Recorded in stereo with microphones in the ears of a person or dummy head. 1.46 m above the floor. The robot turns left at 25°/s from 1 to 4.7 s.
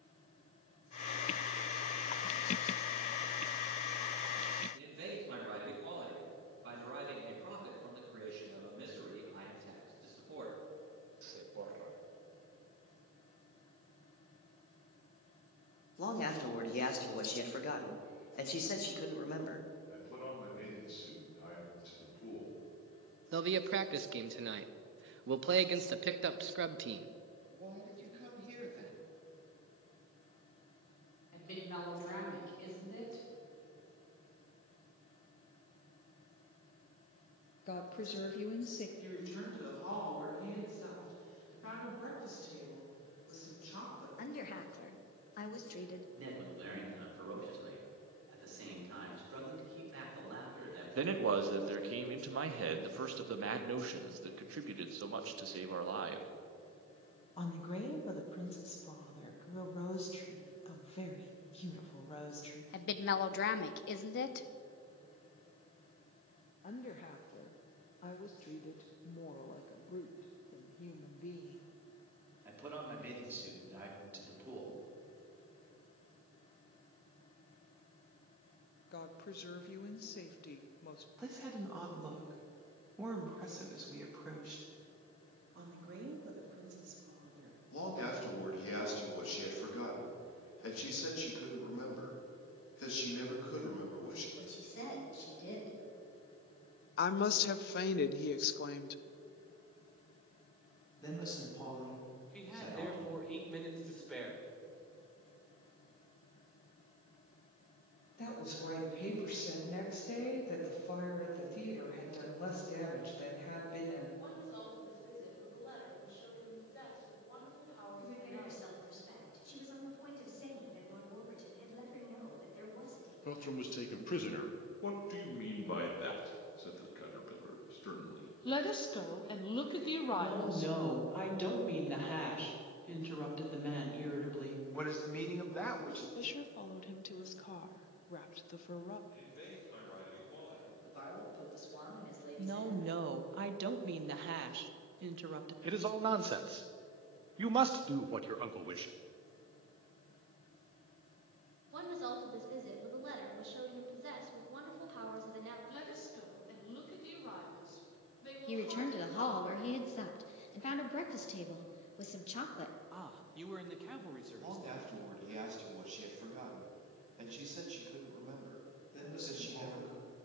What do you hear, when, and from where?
4.7 s a man speaking: 70° right (ahead or behind), 3 m
11.2 s a man speaking: 75° right (ahead or behind), 1.0 m
16.0 s a man speaking: 55° left (ahead or behind), 1.1 m
19.9 s a man speaking: 75° left (ahead or behind), 3 m
23.3 s a man speaking: 65° right (ahead or behind), 0.6 m
27.5 s a man speaking: 35° right (ahead or behind), 2 m
31.3 s a woman speaking: 45° left (ahead or behind), 3.5 m
37.7 s a woman speaking: 45° left (ahead or behind), 0.7 m
39.0 s a woman speaking: 85° left, 3 m
44.2 s a woman speaking: 50° left (ahead or behind), 0.8 m
46.1 s a man speaking: 90° right, 2.5 m
51.0 s a man speaking: 85° right, 1.0 m
57.4 s a woman speaking: 30° left (ahead or behind), 1.3 m
62.7 s a woman speaking: 60° left (ahead or behind), 0.6 m
66.6 s a woman speaking: 40° left (ahead or behind), 0.5 m
72.5 s a man speaking: 15° right (ahead or behind), 3 m
78.9 s a woman speaking: 55° left (ahead or behind), 0.6 m
81.2 s a woman speaking: 5° right (ahead or behind), 1.3 m
85.5 s a woman speaking: 70° right (ahead or behind), 3 m
87.7 s a man speaking: 85° left, 2.5 m
94.3 s a woman speaking: 65° left (ahead or behind), 4.5 m
97.0 s a woman speaking: 55° left (ahead or behind), 0.5 m
101.0 s a man speaking: 20° left (ahead or behind), 4 m
102.3 s a man speaking: 5° left (ahead or behind), 1.9 m
108.2 s a woman speaking: 50° left (ahead or behind), 2.5 m
114.2 s a woman speaking: 65° left (ahead or behind), 4.5 m
118.0 s a woman speaking: 85° left, 4.5 m
123.2 s a man speaking: 45° left (ahead or behind), 0.9 m
124.8 s a man speaking: 70° left (ahead or behind), 1.4 m
128.4 s a woman speaking: 25° left (ahead or behind), 0.8 m
130.1 s a woman speaking: 5° left (ahead or behind), 3 m
134.7 s a man speaking: 10° left (ahead or behind), 1.3 m
136.2 s a woman speaking: 50° left (ahead or behind), 0.8 m
139.1 s a man speaking: 55° left (ahead or behind), 4 m
140.8 s a man speaking: 55° left (ahead or behind), 3.5 m
142.4 s a woman speaking: 70° right (ahead or behind), 0.9 m
145.6 s a man speaking: 30° right (ahead or behind), 0.5 m
151.7 s a woman speaking: 75° right (ahead or behind), 1.8 m
155.7 s a woman speaking: 70° left (ahead or behind), 2.5 m
158.5 s a woman speaking: 35° left (ahead or behind), 0.7 m
162.9 s a man speaking: centre (ahead or behind), 0.9 m
164.4 s a man speaking: 40° right (ahead or behind), 1.8 m
168.9 s a man speaking: 50° left (ahead or behind), 4.5 m